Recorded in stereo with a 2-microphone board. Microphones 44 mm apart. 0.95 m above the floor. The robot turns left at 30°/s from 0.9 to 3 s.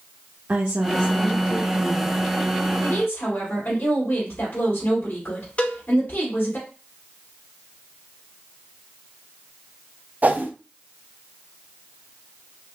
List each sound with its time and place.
0.5 s a woman speaking: 45° right, 0.8 m; by 2.7 s 100° right, 0.8 m
2.8 s a woman speaking: 55° left (ahead or behind), 2.5 m; by 6.6 s 50° left (ahead or behind), 2.5 m
5.6 s a cowbell: 30° left (ahead or behind), 0.9 m
10.2 s a whoosh: 35° right (ahead or behind), 0.5 m